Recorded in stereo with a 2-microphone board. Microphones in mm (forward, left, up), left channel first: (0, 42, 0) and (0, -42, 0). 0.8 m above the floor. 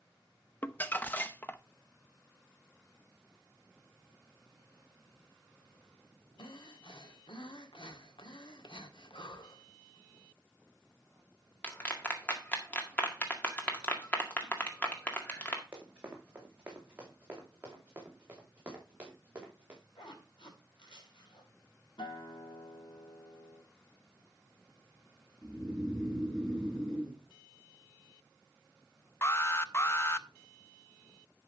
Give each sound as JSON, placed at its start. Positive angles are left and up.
{"t": 0.6, "sound": "crumpling", "side_deg": 20, "distance_m": 0.6}
{"t": 6.4, "sound": "breathing", "side_deg": 85, "distance_m": 1.2}
{"t": 11.6, "sound": "a clap", "side_deg": 20, "distance_m": 1.8}
{"t": 15.7, "sound": "running footsteps", "side_deg": -20, "distance_m": 3.5}
{"t": 20.0, "sound": "a zipper", "side_deg": 75, "distance_m": 3.5}
{"t": 22.0, "sound": "a guitar", "side_deg": 70, "distance_m": 1.3}
{"t": 25.4, "sound": "snoring", "side_deg": -10, "distance_m": 7.0}
{"t": 29.2, "sound": "an alarm", "side_deg": 30, "distance_m": 0.6}